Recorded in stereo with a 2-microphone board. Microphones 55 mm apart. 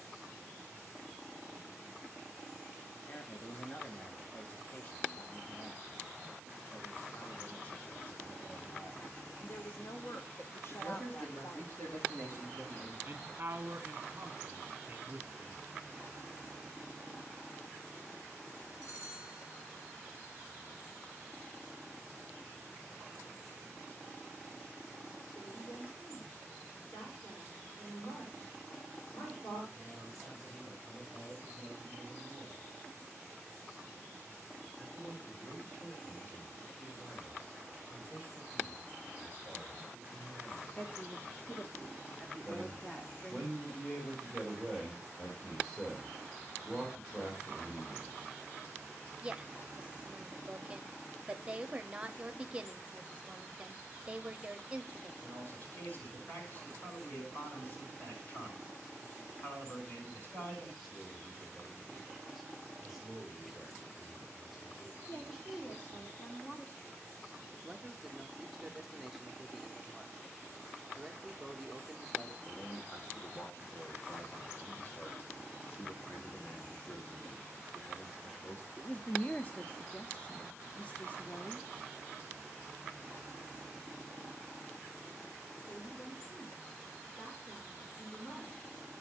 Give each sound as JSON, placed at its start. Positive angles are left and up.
{"t": 3.0, "sound": "a man speaking", "side_deg": 35, "distance_m": 0.8}
{"t": 9.4, "sound": "a woman speaking", "side_deg": 45, "distance_m": 1.0}
{"t": 10.7, "sound": "a man speaking", "side_deg": 45, "distance_m": 4.5}
{"t": 13.1, "sound": "a man speaking", "side_deg": -35, "distance_m": 1.0}
{"t": 18.8, "sound": "a bell", "side_deg": 65, "distance_m": 3.0}
{"t": 25.4, "sound": "a woman speaking", "side_deg": 40, "distance_m": 6.5}
{"t": 29.7, "sound": "a man speaking", "side_deg": 5, "distance_m": 7.0}
{"t": 34.8, "sound": "a man speaking", "side_deg": 30, "distance_m": 3.0}
{"t": 40.8, "sound": "a woman speaking", "side_deg": 20, "distance_m": 1.0}
{"t": 42.5, "sound": "a man speaking", "side_deg": 20, "distance_m": 2.5}
{"t": 49.2, "sound": "a woman speaking", "side_deg": -20, "distance_m": 0.8}
{"t": 55.2, "sound": "a man speaking", "side_deg": 40, "distance_m": 6.0}
{"t": 60.8, "sound": "a man speaking", "side_deg": 5, "distance_m": 5.5}
{"t": 65.1, "sound": "a woman speaking", "side_deg": 35, "distance_m": 1.3}
{"t": 67.5, "sound": "a man speaking", "side_deg": -5, "distance_m": 0.7}
{"t": 72.5, "sound": "a man speaking", "side_deg": 45, "distance_m": 1.4}
{"t": 78.8, "sound": "a woman speaking", "side_deg": 30, "distance_m": 0.8}
{"t": 85.7, "sound": "a woman speaking", "side_deg": 40, "distance_m": 4.5}